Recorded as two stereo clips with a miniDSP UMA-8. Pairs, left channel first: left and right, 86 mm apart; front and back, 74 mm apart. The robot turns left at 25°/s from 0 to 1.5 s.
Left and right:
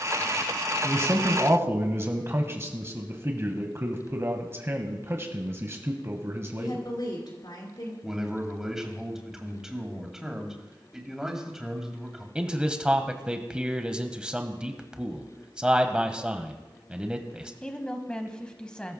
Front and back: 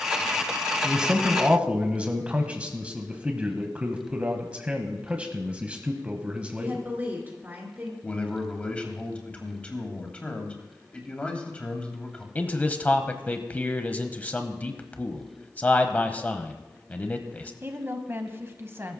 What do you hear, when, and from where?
0.8 s a man speaking: 105° right, 1.1 m; by 6.8 s 120° right, 1.1 m
6.6 s a woman speaking: 115° left, 3.5 m
8.0 s a man speaking: 20° right, 1.5 m
12.3 s a man speaking: 30° right, 1.0 m
17.6 s a woman speaking: 160° left, 1.2 m